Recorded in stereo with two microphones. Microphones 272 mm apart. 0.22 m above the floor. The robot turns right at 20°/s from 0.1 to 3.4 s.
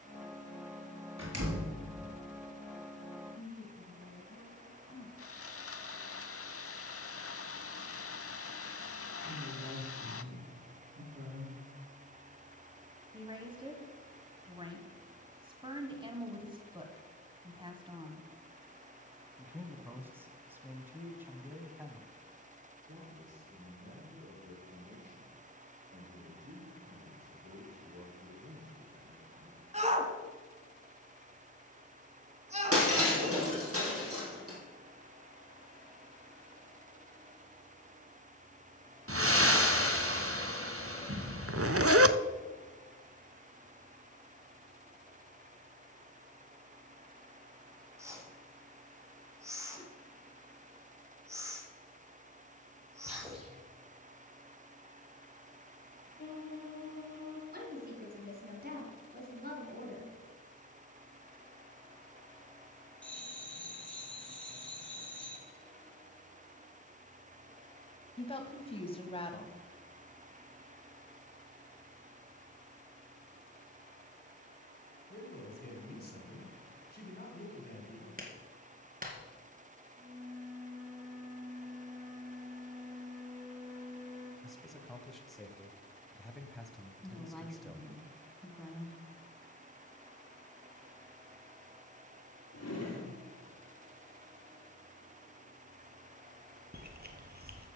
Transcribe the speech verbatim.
Rank. Spurned animal with his foot and passed on. Between the posts swing two Changiri camels. Camels in the matter of their formation and the two kinds of birds who are within the camel family. He felt confused and rattled. Rachel has given me something. She did not leave again either. This was accomplished safely, and having passed him, the tent stood still. Me, he groaned.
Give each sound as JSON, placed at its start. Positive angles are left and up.
{"t": 1.2, "sound": "a door slam", "side_deg": -70, "distance_m": 3.5}
{"t": 3.4, "sound": "a woman speaking", "side_deg": 50, "distance_m": 2.5}
{"t": 5.2, "sound": "sawing", "side_deg": 55, "distance_m": 0.5}
{"t": 9.2, "sound": "a woman speaking", "side_deg": -50, "distance_m": 6.5}
{"t": 13.1, "sound": "a woman speaking", "side_deg": -15, "distance_m": 1.6}
{"t": 19.4, "sound": "a man speaking", "side_deg": -5, "distance_m": 1.2}
{"t": 22.9, "sound": "a man speaking", "side_deg": -70, "distance_m": 6.5}
{"t": 29.7, "sound": "a shout", "side_deg": -25, "distance_m": 2.0}
{"t": 32.7, "sound": "breaking glass", "side_deg": -55, "distance_m": 4.0}
{"t": 39.1, "sound": "breathing", "side_deg": -55, "distance_m": 1.4}
{"t": 41.5, "sound": "a zipper", "side_deg": -55, "distance_m": 0.6}
{"t": 48.0, "sound": "a whoosh", "side_deg": -10, "distance_m": 1.9}
{"t": 53.1, "sound": "whispering", "side_deg": -60, "distance_m": 5.0}
{"t": 56.2, "sound": "a violin", "side_deg": 40, "distance_m": 3.0}
{"t": 57.5, "sound": "a woman speaking", "side_deg": -35, "distance_m": 3.0}
{"t": 63.0, "sound": "a bell", "side_deg": 5, "distance_m": 1.9}
{"t": 68.2, "sound": "a woman speaking", "side_deg": 20, "distance_m": 1.2}
{"t": 75.1, "sound": "a man speaking", "side_deg": 35, "distance_m": 2.0}
{"t": 78.2, "sound": "a clap", "side_deg": -30, "distance_m": 2.5}
{"t": 80.0, "sound": "a flute", "side_deg": -70, "distance_m": 4.0}
{"t": 84.4, "sound": "a man speaking", "side_deg": 0, "distance_m": 1.1}
{"t": 87.0, "sound": "a woman speaking", "side_deg": 5, "distance_m": 2.0}
{"t": 92.5, "sound": "a drawer", "side_deg": 65, "distance_m": 3.0}
{"t": 96.7, "sound": "chewing", "side_deg": -35, "distance_m": 1.4}